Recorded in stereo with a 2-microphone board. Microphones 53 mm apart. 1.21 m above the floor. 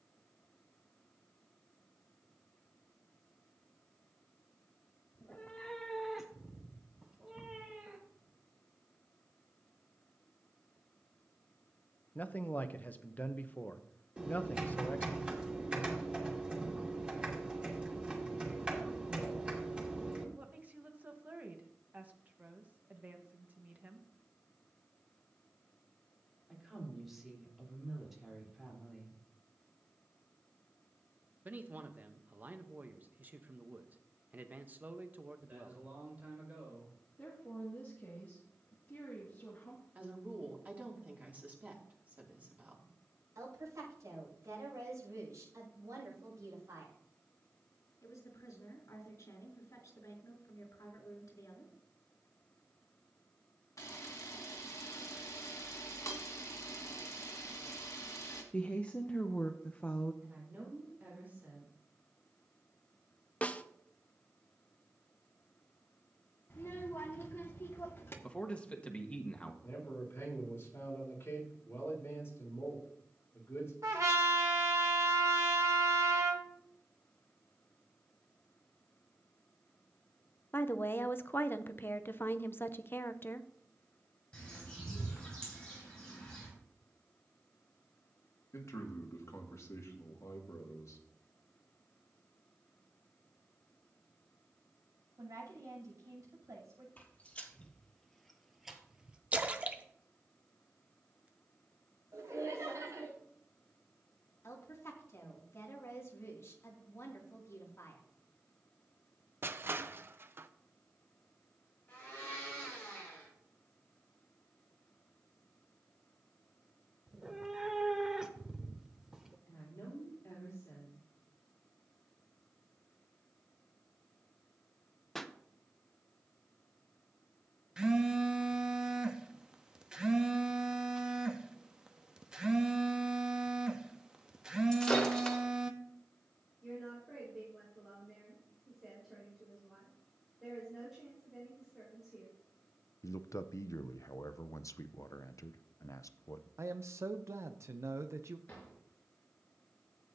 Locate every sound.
5.2 s a cat meowing: 30° left (ahead or behind), 0.8 m; by 8.3 s 25° right (ahead or behind), 3 m
12.2 s a man speaking: 30° left (ahead or behind), 0.7 m
14.2 s typing on a keyboard: 20° right (ahead or behind), 2.5 m
20.4 s a woman speaking: 30° right (ahead or behind), 1.1 m
26.5 s a woman speaking: centre (ahead or behind), 3.5 m
31.4 s a man speaking: 35° right (ahead or behind), 0.8 m
35.4 s a man speaking: 30° right (ahead or behind), 5 m
37.2 s a woman speaking: 30° left (ahead or behind), 2.0 m
40.0 s a woman speaking: 30° right (ahead or behind), 2.5 m
43.4 s a woman speaking: 70° right (ahead or behind), 6 m
48.0 s a woman speaking: 75° left (ahead or behind), 3.5 m
53.8 s a camera shutter: 75° left (ahead or behind), 1.9 m
58.5 s a woman speaking: 25° left (ahead or behind), 0.6 m
60.2 s a woman speaking: 35° right (ahead or behind), 4 m
63.4 s a snare drum: 25° left (ahead or behind), 0.5 m
66.5 s a child speaking: 45° left (ahead or behind), 1.7 m
68.2 s a man speaking: 20° left (ahead or behind), 1.2 m
69.6 s a man speaking: 45° left (ahead or behind), 3.5 m
73.8 s a trumpet: 80° right, 1.4 m
80.5 s a woman speaking: 40° left (ahead or behind), 0.6 m
84.3 s a bird: 20° left (ahead or behind), 6 m
88.5 s a man speaking: 65° left (ahead or behind), 1.8 m
95.2 s a woman speaking: 65° right (ahead or behind), 7 m
97.0 s footsteps: 25° left (ahead or behind), 1.7 m; by 99.2 s 20° right (ahead or behind), 1.3 m
99.3 s a splash: 25° right (ahead or behind), 0.8 m
102.1 s laughter: 60° right (ahead or behind), 5.5 m
104.4 s a woman speaking: 50° left (ahead or behind), 2.5 m
109.4 s crushing: 45° right (ahead or behind), 0.5 m
111.9 s a blender: 30° left (ahead or behind), 7 m
117.1 s a cat meowing: 10° right (ahead or behind), 0.9 m
119.5 s a woman speaking: 60° left (ahead or behind), 3.5 m
125.2 s a pop: 5° left (ahead or behind), 0.5 m
127.8 s a phone buzzing: 15° right (ahead or behind), 0.7 m
134.7 s breaking glass: 10° left (ahead or behind), 1.8 m
136.6 s a woman speaking: centre (ahead or behind), 4 m
143.0 s a man speaking: 65° left (ahead or behind), 0.5 m
146.6 s a man speaking: 55° right (ahead or behind), 0.5 m
148.5 s a drawer: 30° left (ahead or behind), 5.5 m